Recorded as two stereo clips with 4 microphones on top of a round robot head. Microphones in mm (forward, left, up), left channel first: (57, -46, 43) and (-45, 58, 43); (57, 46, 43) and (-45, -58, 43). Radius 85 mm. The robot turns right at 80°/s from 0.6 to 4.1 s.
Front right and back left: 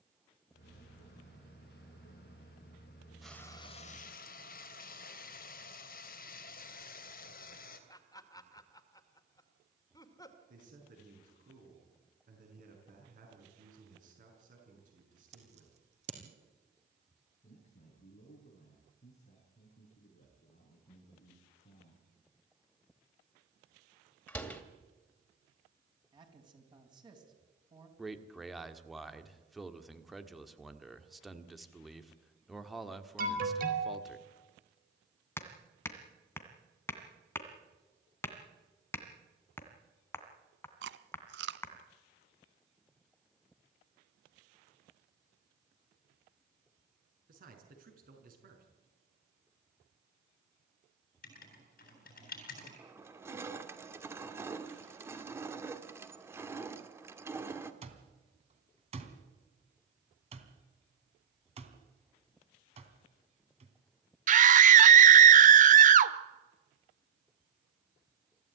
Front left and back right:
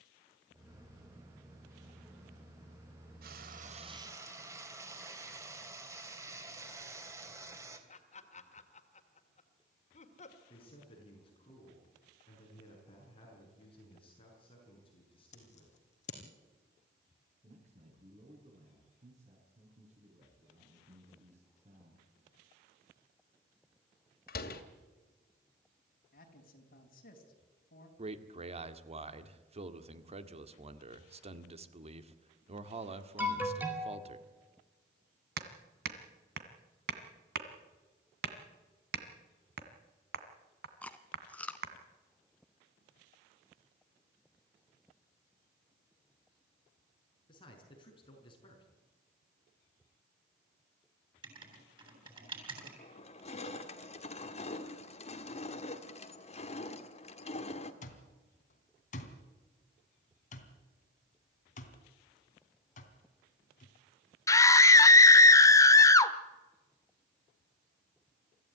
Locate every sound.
3.2 s frying: 135° right, 3 m; by 7.8 s 65° right, 3 m
7.9 s laughter: 15° left, 2.5 m
10.5 s a man speaking: 100° left, 6.5 m
15.3 s scissors: 90° left, 4 m
17.4 s a man speaking: 90° right, 5.5 m
24.3 s a door slam: 35° left, 2.5 m
26.1 s a man speaking: 75° left, 4 m
28.0 s a man speaking: 135° right, 1.7 m
33.2 s an alarm: 150° left, 4 m
35.4 s hammering: 120° right, 2 m
40.8 s chewing: 125° left, 1.1 m
47.3 s a man speaking: 105° left, 5.5 m
51.2 s writing: 75° right, 8.5 m
52.8 s crushing: 65° left, 1.8 m
57.8 s an alarm clock: 85° left, 3 m
64.3 s a scream: 110° left, 1.5 m